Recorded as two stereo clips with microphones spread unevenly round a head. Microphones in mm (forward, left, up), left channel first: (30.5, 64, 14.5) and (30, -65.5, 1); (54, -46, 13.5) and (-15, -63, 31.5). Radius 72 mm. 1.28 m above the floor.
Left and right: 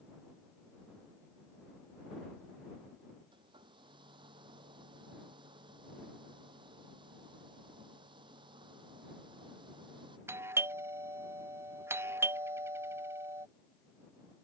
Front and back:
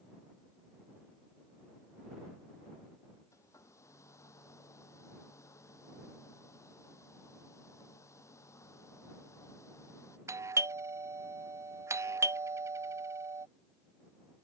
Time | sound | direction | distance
3.3 | a hair dryer | 35° right | ?
10.3 | a doorbell | 130° right | ?